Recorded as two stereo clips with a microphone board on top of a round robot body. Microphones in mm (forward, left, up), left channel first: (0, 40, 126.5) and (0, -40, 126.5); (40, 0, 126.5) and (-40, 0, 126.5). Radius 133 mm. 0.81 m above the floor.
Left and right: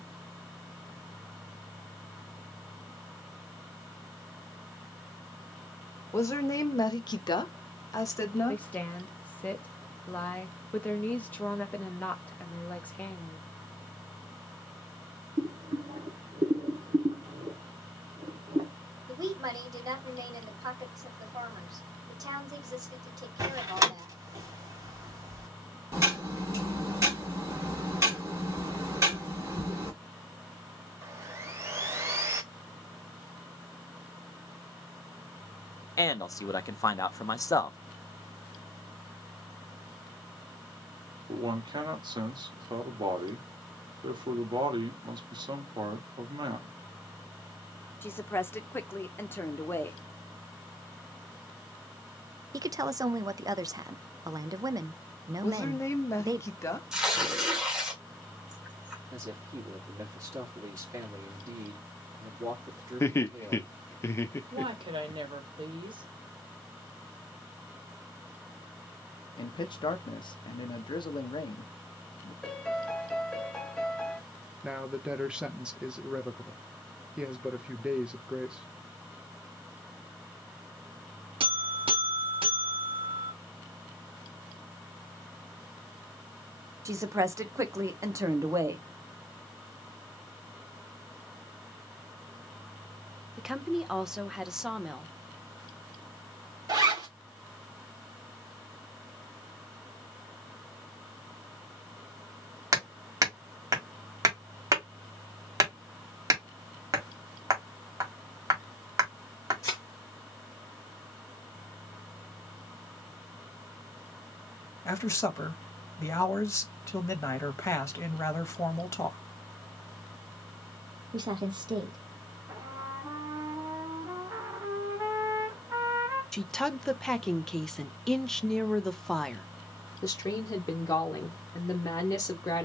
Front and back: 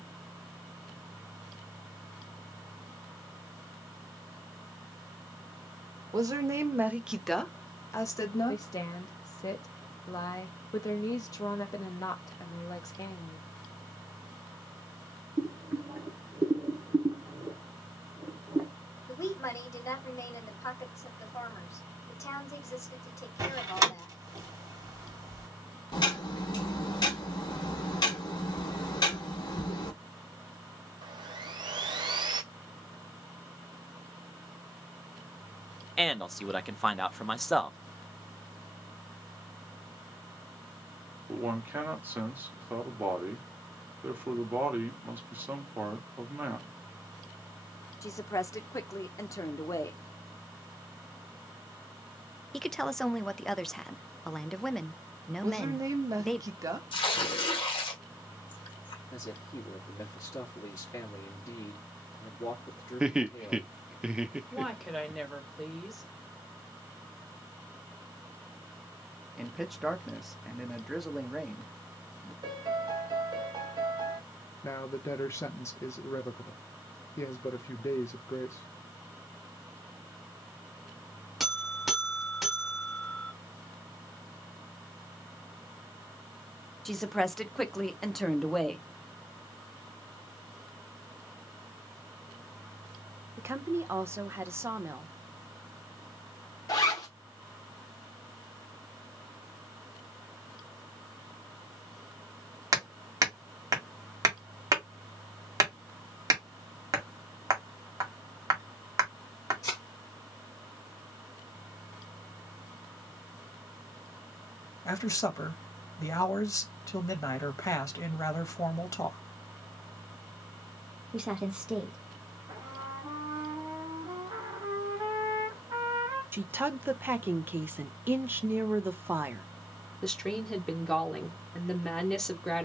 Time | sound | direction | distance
6.1 | a woman speaking | 140° left | 1.3 m
8.5 | a woman speaking | 25° left | 0.8 m
15.4 | boiling | 120° right | 0.8 m
19.1 | a woman speaking | 50° right | 2 m
23.4 | a door slam | 135° right | 1.8 m
25.9 | ticking | 35° right | 1.5 m
31.0 | sawing | 150° right | 0.7 m
36.0 | a man speaking | 85° left | 0.6 m
41.3 | a man speaking | 115° right | 1.5 m
48.0 | a woman speaking | 35° left | 1.1 m
52.5 | a woman speaking | 85° right | 0.6 m
55.4 | a woman speaking | 140° left | 1.1 m
56.9 | tearing paper | 10° right | 1.4 m
59.1 | a man speaking | 55° right | 1.7 m
63.0 | laughter | 110° left | 0.9 m
64.5 | a woman speaking | 90° right | 1.6 m
69.4 | a man speaking | 90° left | 0.6 m
72.4 | a piano | 170° left | 1.0 m
74.6 | a man speaking | 20° right | 0.7 m
81.4 | a buzzer | 90° right | 0.9 m
86.8 | a woman speaking | 85° right | 1.0 m
93.4 | a woman speaking | 170° right | 0.8 m
96.7 | a zipper | 45° right | 1.1 m
102.7 | hammering | 135° right | 1.8 m
109.6 | a thud | 45° left | 0.5 m
114.8 | a man speaking | 40° left | 1.4 m
121.1 | a woman speaking | 105° right | 1.2 m
122.5 | a trumpet | 145° right | 1.3 m
126.3 | a woman speaking | 170° left | 0.8 m
130.0 | a woman speaking | 80° left | 1.0 m